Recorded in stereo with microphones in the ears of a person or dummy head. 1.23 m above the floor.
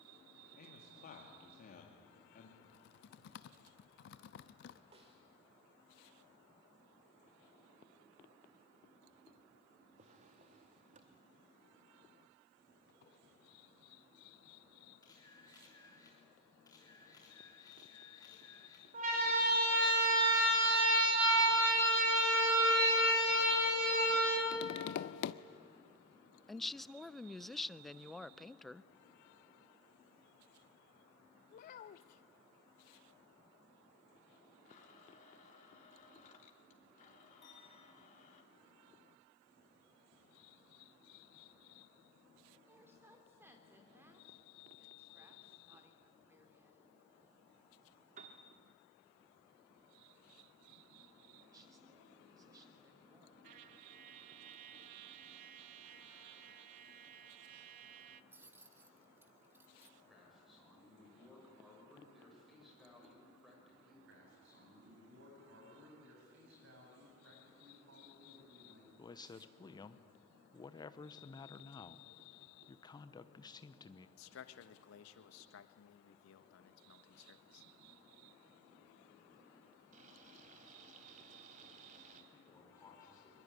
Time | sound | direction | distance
0.6 | a man speaking | 40° left (ahead or behind) | 2.5 m
2.6 | typing on a keyboard | 40° left (ahead or behind) | 0.7 m
4.9 | a snare drum | 30° right (ahead or behind) | 1.7 m
10.0 | a drawer | 30° right (ahead or behind) | 0.8 m
12.9 | a squeak | 85° left | 5 m
15.0 | a camera shutter | 10° left (ahead or behind) | 3.5 m
18.9 | a siren | 50° right (ahead or behind) | 3.5 m
24.5 | tapping | 55° left (ahead or behind) | 0.7 m
26.5 | a woman speaking | 10° left (ahead or behind) | 0.5 m
31.5 | a child speaking | 50° left (ahead or behind) | 0.6 m
34.6 | a blender | 55° left (ahead or behind) | 3 m
37.4 | a clink | 20° left (ahead or behind) | 5.5 m
42.7 | a woman speaking | 20° right (ahead or behind) | 3 m
48.2 | a piano | 40° right (ahead or behind) | 1.2 m
51.4 | a woman speaking | 10° right (ahead or behind) | 6 m
53.4 | a trumpet | 45° right (ahead or behind) | 0.6 m
58.3 | keys jangling | 5° right (ahead or behind) | 2 m
60.1 | a man speaking | 5° right (ahead or behind) | 6.5 m
64.1 | a man speaking | 75° right (ahead or behind) | 7.5 m
69.0 | a man speaking | 15° left (ahead or behind) | 0.9 m
74.2 | a man speaking | 65° left (ahead or behind) | 1.1 m
79.9 | boiling | 35° right (ahead or behind) | 2.5 m
82.3 | a man speaking | 10° left (ahead or behind) | 5 m